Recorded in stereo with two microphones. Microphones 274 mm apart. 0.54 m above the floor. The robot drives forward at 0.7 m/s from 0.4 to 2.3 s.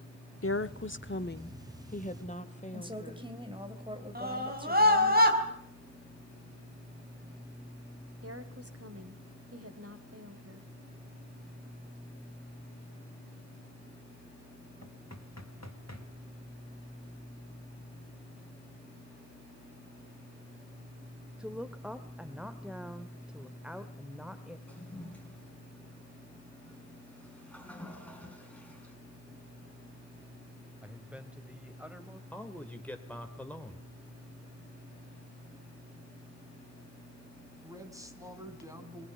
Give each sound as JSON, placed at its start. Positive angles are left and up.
{"t": 0.4, "sound": "a woman speaking", "side_deg": 55, "distance_m": 1.0}
{"t": 2.7, "sound": "a woman speaking", "side_deg": -20, "distance_m": 3.0}
{"t": 4.2, "sound": "a scream", "side_deg": -35, "distance_m": 5.5}
{"t": 8.2, "sound": "a woman speaking", "side_deg": -60, "distance_m": 2.0}
{"t": 14.8, "sound": "knocking", "side_deg": 70, "distance_m": 2.5}
{"t": 21.4, "sound": "a woman speaking", "side_deg": -5, "distance_m": 1.4}
{"t": 24.7, "sound": "a toilet flushing", "side_deg": 5, "distance_m": 5.0}
{"t": 30.8, "sound": "a man speaking", "side_deg": -5, "distance_m": 3.0}
{"t": 32.3, "sound": "a man speaking", "side_deg": 5, "distance_m": 2.5}
{"t": 37.6, "sound": "a woman speaking", "side_deg": -10, "distance_m": 3.5}